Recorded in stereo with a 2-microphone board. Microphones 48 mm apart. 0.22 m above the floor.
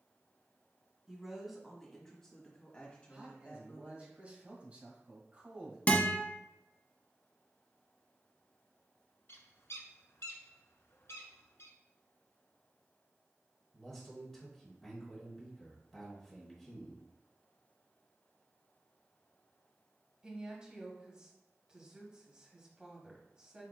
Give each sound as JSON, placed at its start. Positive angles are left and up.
{"t": 1.1, "sound": "a woman speaking", "side_deg": -10, "distance_m": 1.5}
{"t": 3.1, "sound": "a man speaking", "side_deg": -30, "distance_m": 1.8}
{"t": 5.9, "sound": "a guitar", "side_deg": 35, "distance_m": 0.9}
{"t": 9.3, "sound": "a bird", "side_deg": 70, "distance_m": 0.5}
{"t": 13.7, "sound": "a man speaking", "side_deg": 5, "distance_m": 1.7}
{"t": 20.2, "sound": "a woman speaking", "side_deg": -20, "distance_m": 1.0}